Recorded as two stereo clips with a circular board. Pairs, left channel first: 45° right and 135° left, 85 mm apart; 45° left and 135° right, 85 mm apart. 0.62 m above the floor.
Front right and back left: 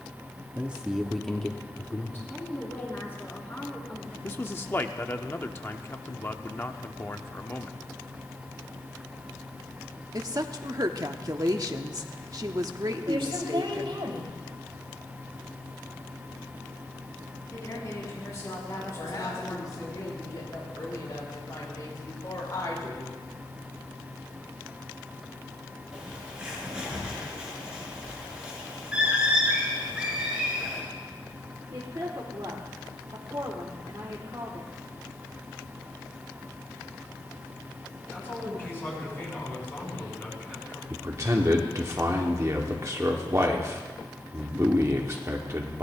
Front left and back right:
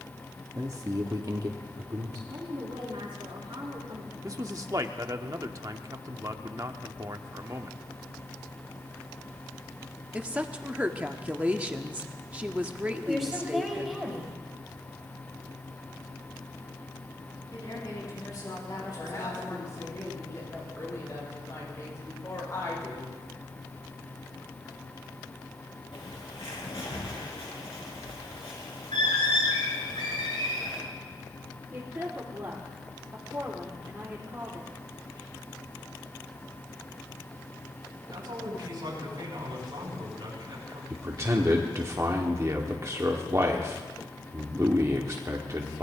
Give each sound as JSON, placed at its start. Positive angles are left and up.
{"t": 0.6, "sound": "a man speaking", "azimuth_deg": -165, "distance_m": 1.1}
{"t": 2.3, "sound": "a woman speaking", "azimuth_deg": -110, "distance_m": 6.0}
{"t": 4.2, "sound": "a man speaking", "azimuth_deg": -100, "distance_m": 0.9}
{"t": 10.1, "sound": "a woman speaking", "azimuth_deg": 160, "distance_m": 0.9}
{"t": 13.1, "sound": "a woman speaking", "azimuth_deg": 140, "distance_m": 4.0}
{"t": 17.5, "sound": "a woman speaking", "azimuth_deg": 5, "distance_m": 5.0}
{"t": 19.0, "sound": "a woman speaking", "azimuth_deg": -5, "distance_m": 5.0}
{"t": 25.9, "sound": "a bird", "azimuth_deg": 55, "distance_m": 5.0}
{"t": 31.7, "sound": "a woman speaking", "azimuth_deg": 170, "distance_m": 1.8}
{"t": 38.1, "sound": "a man speaking", "azimuth_deg": -105, "distance_m": 6.0}
{"t": 40.9, "sound": "a man speaking", "azimuth_deg": 180, "distance_m": 1.4}